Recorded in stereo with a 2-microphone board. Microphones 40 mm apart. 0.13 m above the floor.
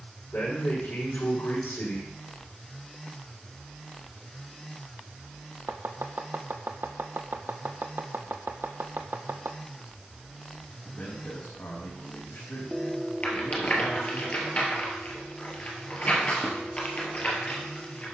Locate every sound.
0.3 s a man speaking: 70° left (ahead or behind), 6 m
5.7 s chopping: 55° right (ahead or behind), 1.0 m
10.8 s a man speaking: 65° left (ahead or behind), 6 m
13.2 s a rattle: 35° left (ahead or behind), 2.5 m